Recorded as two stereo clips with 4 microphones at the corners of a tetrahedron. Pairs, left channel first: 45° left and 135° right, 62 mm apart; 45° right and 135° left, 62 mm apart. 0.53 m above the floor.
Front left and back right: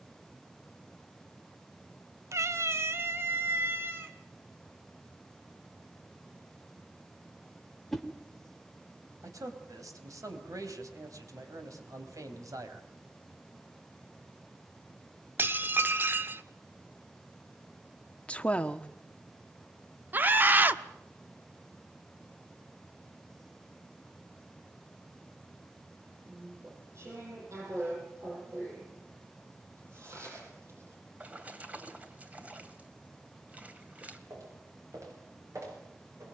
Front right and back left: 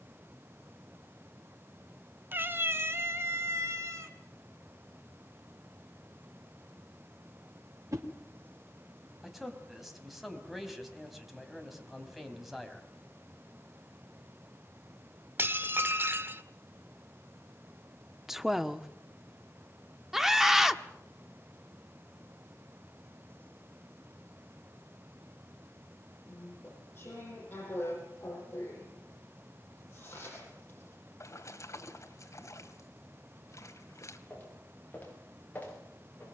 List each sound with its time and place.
2.3 s a cat meowing: 170° right, 1.0 m; by 4.1 s 170° left, 2.5 m
7.9 s a whoosh: 130° left, 2 m
9.2 s a man speaking: 140° right, 3.5 m
15.4 s dishes clattering: straight behind, 0.9 m
18.3 s a woman speaking: 60° left, 1.1 m
20.1 s a scream: 145° right, 1.1 m
26.3 s chewing: 100° right, 8 m
31.2 s a splash: 75° right, 1.9 m
34.3 s footsteps: 110° right, 9.5 m; by 36.2 s 105° right, 11 m